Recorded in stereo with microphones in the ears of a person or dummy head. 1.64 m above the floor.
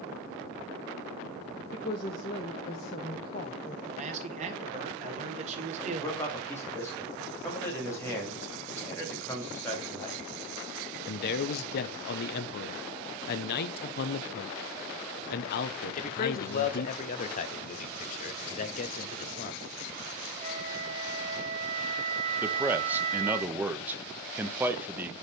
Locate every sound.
1.7 s a woman speaking: 20° left (ahead or behind), 0.5 m
3.9 s a man speaking: 45° right (ahead or behind), 1.5 m
5.8 s a man speaking: 15° left (ahead or behind), 2.5 m
11.1 s a man speaking: 60° left (ahead or behind), 0.6 m
16.0 s a man speaking: 40° left (ahead or behind), 0.6 m
20.4 s a flute: 35° right (ahead or behind), 0.8 m
22.4 s a man speaking: 10° right (ahead or behind), 0.9 m